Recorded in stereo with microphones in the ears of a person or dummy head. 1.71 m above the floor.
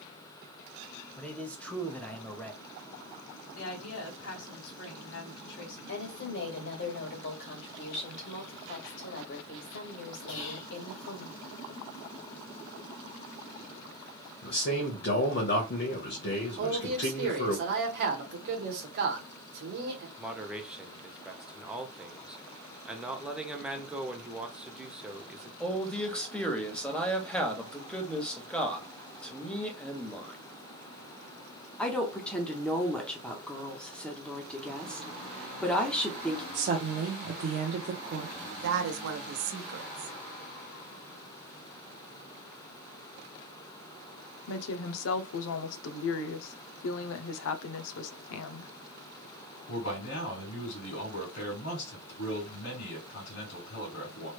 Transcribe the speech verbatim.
But it is true that I am a wreck. The idea of passing the spring and having to trace it. Edison made another notable contribution to multiplex telegraphy some years later in the form. The same dull monotony of his days was continued for a... All the experience that I have had of the goodness of God, to me... Moderation is best in all things, and not letting a man go when he wants to do so is... Oh, the experience that I have had of the goodness of God, to me and mine. I don't pretend to know much about girls, said Lord de Guest, but I should think... Suddenly, at the end of the court... That is one of his secrets. Metienne himself was almost delirious, feeling that his happiness was at hand. For by now, the news of the Ombre affair must have thrilled many a continental telegraph woman.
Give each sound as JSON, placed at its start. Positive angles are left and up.
{"t": 1.2, "sound": "a man speaking", "side_deg": 5, "distance_m": 0.7}
{"t": 3.5, "sound": "a woman speaking", "side_deg": 70, "distance_m": 1.8}
{"t": 5.9, "sound": "a woman speaking", "side_deg": 65, "distance_m": 1.7}
{"t": 10.3, "sound": "whispering", "side_deg": 75, "distance_m": 2.0}
{"t": 14.4, "sound": "a man speaking", "side_deg": 55, "distance_m": 1.0}
{"t": 16.6, "sound": "a man speaking", "side_deg": -60, "distance_m": 1.0}
{"t": 20.2, "sound": "a man speaking", "side_deg": -5, "distance_m": 0.7}
{"t": 25.6, "sound": "a man speaking", "side_deg": 5, "distance_m": 1.0}
{"t": 31.8, "sound": "a woman speaking", "side_deg": 5, "distance_m": 0.7}
{"t": 36.5, "sound": "a woman speaking", "side_deg": -45, "distance_m": 0.5}
{"t": 38.6, "sound": "a woman speaking", "side_deg": -65, "distance_m": 0.9}
{"t": 44.5, "sound": "a woman speaking", "side_deg": 70, "distance_m": 0.6}
{"t": 49.7, "sound": "a man speaking", "side_deg": 80, "distance_m": 1.9}